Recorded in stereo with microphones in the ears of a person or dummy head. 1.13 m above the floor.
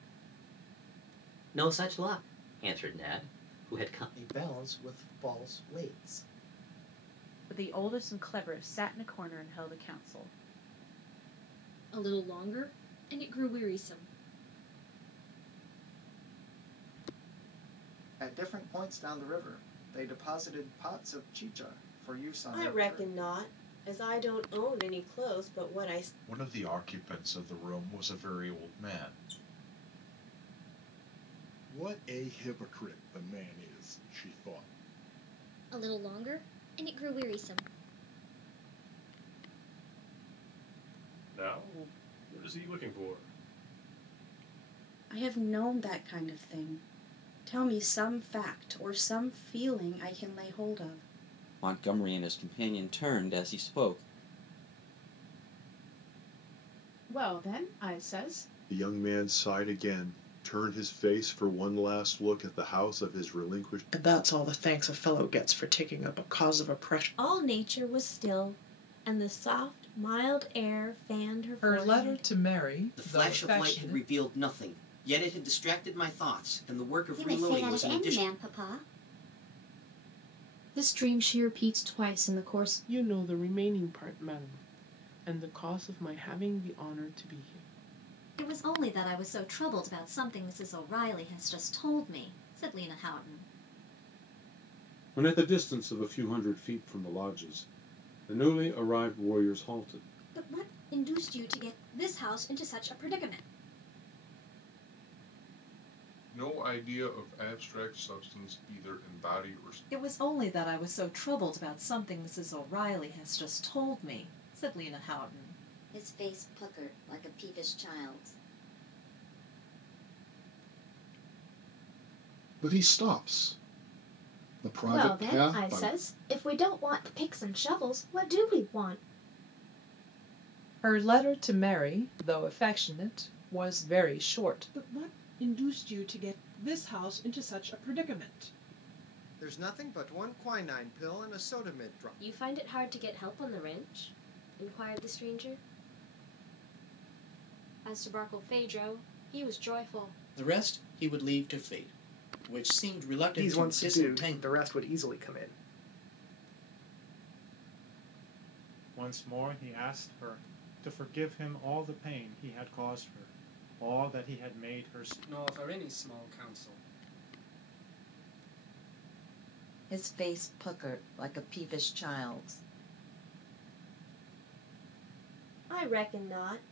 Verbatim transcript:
"No such luck," answered Ned, who had come a balance with false weights. But the oldest and cleverest sat in a corner and held a council. A little longer, and it grew wearisome. At different points down the river, they deposited pots of chicha for use on I their reckon trip. Not, as I don't own any clothes but what I... One of the occupants of the room was a very old man. What a hypocrite the man is, she thought. A little longer, and it grew wearisome. Now, what is he looking for? I have known that kind of thing. Tell me some fact or some feeling I can lay hold of. Montgomery and his companion turned as he spoke. Well then, I says. The young man sighed again, turned his face for one last look at the house of his relinquished... And that's all the thanks a fellow gets for taking up a cause of oppression. All nature was still, and the soft, mild air fanned her forehead. Her letter to Mary... The flash of light had revealed nothing, yet it had distracted my thoughts, and the work of reloading was an addition... Man, Papa. This dream she repeats twice in the course... You know the remaining part, madam, and the cause of my having the honor to be here. It was only that I was so troubled about something Missus O'Reilly has just told me, said Lena Houghton. When at the distance of a few hundred feet from the lodges, the newly arrived warriors halted. But what induced you to get this house into such a predicament? No idea of abstract substance, either embodied or... It was only that I was so troubled about something Missus O'Reilly has just told me, said Lena Houghton. His face puckered like a peevish child's. But he stops. The private well, then, path I by... says, if we don't want picks and shovels, what do we want? Her letter to Mary, though affectionate, was very short. But what induced you to get this house into such a predicament? There's nothing but one quinine pill and a soda mid drop. You find it hard to get help on the ranch? Inquired the stranger. As to Barkilphedro, he was joyful. The rest he would leave to fate, which seemed reluctant These to ones disentangle. The rest would easily come in. Once more he asked her to forgive him all the pain he had caused her, all that he had made her... Nor for any small counsel. His face puckered like a peevish child's. I reckon not,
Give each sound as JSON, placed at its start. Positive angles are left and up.
{"t": 1.5, "sound": "a man speaking", "side_deg": -15, "distance_m": 1.5}
{"t": 4.2, "sound": "a man speaking", "side_deg": 15, "distance_m": 1.5}
{"t": 7.5, "sound": "a woman speaking", "side_deg": 15, "distance_m": 0.6}
{"t": 11.9, "sound": "a woman speaking", "side_deg": 25, "distance_m": 1.0}
{"t": 18.2, "sound": "a man speaking", "side_deg": -20, "distance_m": 1.8}
{"t": 22.5, "sound": "a woman speaking", "side_deg": 40, "distance_m": 1.6}
{"t": 26.3, "sound": "a man speaking", "side_deg": 0, "distance_m": 1.6}
{"t": 29.3, "sound": "a squeak", "side_deg": -5, "distance_m": 1.7}
{"t": 31.7, "sound": "a man speaking", "side_deg": 5, "distance_m": 0.6}
{"t": 35.7, "sound": "a woman speaking", "side_deg": -40, "distance_m": 0.5}
{"t": 41.4, "sound": "a man speaking", "side_deg": -30, "distance_m": 1.2}
{"t": 45.1, "sound": "a woman speaking", "side_deg": 0, "distance_m": 1.3}
{"t": 51.6, "sound": "a man speaking", "side_deg": 30, "distance_m": 0.6}
{"t": 57.1, "sound": "a woman speaking", "side_deg": 5, "distance_m": 0.8}
{"t": 58.7, "sound": "a man speaking", "side_deg": 20, "distance_m": 0.6}
{"t": 63.9, "sound": "a woman speaking", "side_deg": 55, "distance_m": 0.9}
{"t": 67.2, "sound": "a woman speaking", "side_deg": 35, "distance_m": 1.0}
{"t": 71.6, "sound": "a woman speaking", "side_deg": 80, "distance_m": 1.1}
{"t": 73.0, "sound": "a man speaking", "side_deg": 40, "distance_m": 1.9}
{"t": 77.2, "sound": "a woman speaking", "side_deg": -20, "distance_m": 1.8}
{"t": 80.8, "sound": "a woman speaking", "side_deg": -25, "distance_m": 0.5}
{"t": 82.9, "sound": "a woman speaking", "side_deg": -5, "distance_m": 0.6}
{"t": 88.4, "sound": "a woman speaking", "side_deg": 60, "distance_m": 0.9}
{"t": 95.2, "sound": "a man speaking", "side_deg": 10, "distance_m": 0.5}
{"t": 100.3, "sound": "a woman speaking", "side_deg": 25, "distance_m": 1.4}
{"t": 106.3, "sound": "a man speaking", "side_deg": 35, "distance_m": 1.7}
{"t": 109.9, "sound": "a woman speaking", "side_deg": 45, "distance_m": 0.9}
{"t": 115.9, "sound": "a woman speaking", "side_deg": 30, "distance_m": 1.3}
{"t": 122.6, "sound": "a man speaking", "side_deg": -45, "distance_m": 0.6}
{"t": 124.9, "sound": "a woman speaking", "side_deg": 0, "distance_m": 0.7}
{"t": 130.8, "sound": "a woman speaking", "side_deg": 5, "distance_m": 0.7}
{"t": 134.7, "sound": "a woman speaking", "side_deg": -35, "distance_m": 1.4}
{"t": 139.4, "sound": "a man speaking", "side_deg": 55, "distance_m": 0.6}
{"t": 142.2, "sound": "a woman speaking", "side_deg": 80, "distance_m": 0.8}
{"t": 147.8, "sound": "a woman speaking", "side_deg": -65, "distance_m": 1.0}
{"t": 150.4, "sound": "a man speaking", "side_deg": 35, "distance_m": 1.2}
{"t": 153.4, "sound": "a man speaking", "side_deg": 70, "distance_m": 0.7}
{"t": 159.0, "sound": "a man speaking", "side_deg": -45, "distance_m": 0.7}
{"t": 165.3, "sound": "a man speaking", "side_deg": -10, "distance_m": 1.7}
{"t": 169.9, "sound": "a woman speaking", "side_deg": 10, "distance_m": 0.7}
{"t": 175.7, "sound": "a woman speaking", "side_deg": -30, "distance_m": 0.9}